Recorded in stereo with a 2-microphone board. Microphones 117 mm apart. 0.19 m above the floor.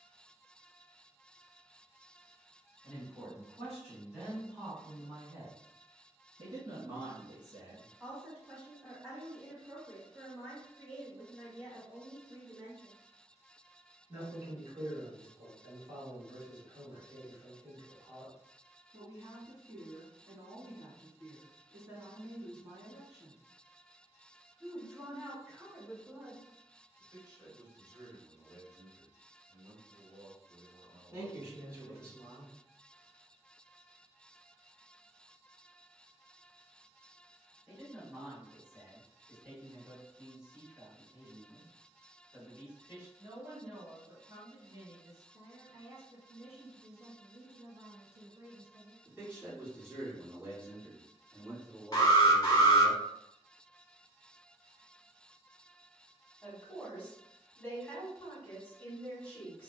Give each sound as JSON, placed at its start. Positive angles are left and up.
{"t": 2.8, "sound": "a man speaking", "side_deg": 10, "distance_m": 1.8}
{"t": 6.4, "sound": "a man speaking", "side_deg": -30, "distance_m": 1.7}
{"t": 8.0, "sound": "a woman speaking", "side_deg": -5, "distance_m": 1.4}
{"t": 14.1, "sound": "a man speaking", "side_deg": -25, "distance_m": 1.7}
{"t": 18.9, "sound": "a woman speaking", "side_deg": -40, "distance_m": 1.5}
{"t": 24.6, "sound": "a woman speaking", "side_deg": -20, "distance_m": 1.3}
{"t": 27.0, "sound": "a man speaking", "side_deg": -35, "distance_m": 1.9}
{"t": 31.1, "sound": "a man speaking", "side_deg": -25, "distance_m": 1.4}
{"t": 37.7, "sound": "a man speaking", "side_deg": -5, "distance_m": 1.8}
{"t": 43.2, "sound": "a woman speaking", "side_deg": -35, "distance_m": 1.2}
{"t": 45.3, "sound": "a woman speaking", "side_deg": -50, "distance_m": 1.5}
{"t": 49.0, "sound": "a man speaking", "side_deg": -20, "distance_m": 1.6}
{"t": 51.9, "sound": "an alarm", "side_deg": 35, "distance_m": 0.8}
{"t": 56.4, "sound": "a woman speaking", "side_deg": 10, "distance_m": 1.3}